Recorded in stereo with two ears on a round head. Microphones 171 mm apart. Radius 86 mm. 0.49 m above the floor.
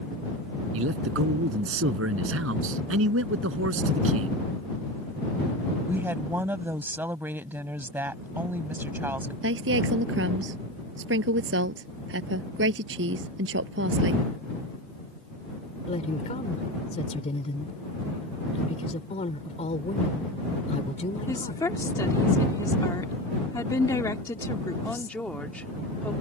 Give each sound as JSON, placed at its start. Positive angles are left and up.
{"t": 0.7, "sound": "a man speaking", "side_deg": -75}
{"t": 5.9, "sound": "a woman speaking", "side_deg": -10}
{"t": 9.4, "sound": "a woman speaking", "side_deg": -65}
{"t": 15.9, "sound": "a woman speaking", "side_deg": 35}
{"t": 21.3, "sound": "a woman speaking", "side_deg": 15}
{"t": 24.8, "sound": "a woman speaking", "side_deg": 5}